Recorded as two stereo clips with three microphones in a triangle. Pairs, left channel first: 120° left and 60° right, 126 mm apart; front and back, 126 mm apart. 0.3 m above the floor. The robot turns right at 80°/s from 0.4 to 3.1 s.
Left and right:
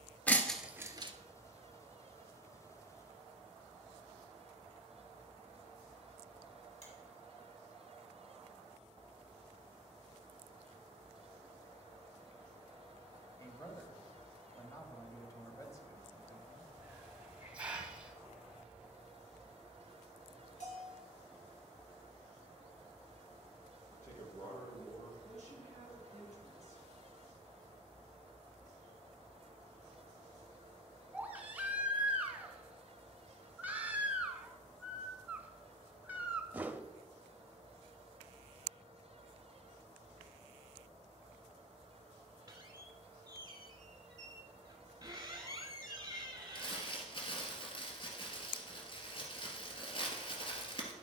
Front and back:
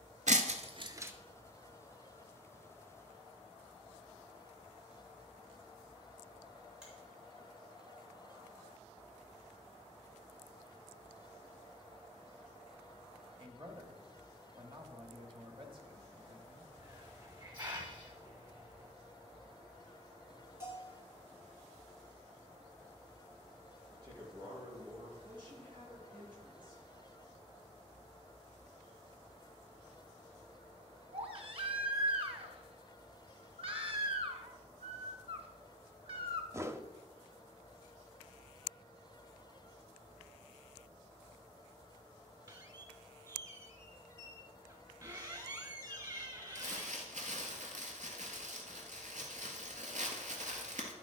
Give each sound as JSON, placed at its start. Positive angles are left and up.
{"t": 0.3, "sound": "breaking glass", "azimuth_deg": -165, "distance_m": 0.7}
{"t": 6.8, "sound": "a finger snap", "azimuth_deg": 95, "distance_m": 3.5}
{"t": 13.4, "sound": "a man speaking", "azimuth_deg": 170, "distance_m": 1.6}
{"t": 16.8, "sound": "a hiss", "azimuth_deg": -140, "distance_m": 1.6}
{"t": 20.6, "sound": "a bell", "azimuth_deg": 110, "distance_m": 2.5}
{"t": 23.9, "sound": "a man speaking", "azimuth_deg": 125, "distance_m": 4.5}
{"t": 25.2, "sound": "a woman speaking", "azimuth_deg": 130, "distance_m": 4.0}
{"t": 31.1, "sound": "a baby crying", "azimuth_deg": -135, "distance_m": 1.1}
{"t": 36.5, "sound": "a whoosh", "azimuth_deg": -130, "distance_m": 0.6}
{"t": 42.5, "sound": "a squeak", "azimuth_deg": -120, "distance_m": 1.1}
{"t": 46.5, "sound": "crumpling", "azimuth_deg": 165, "distance_m": 1.6}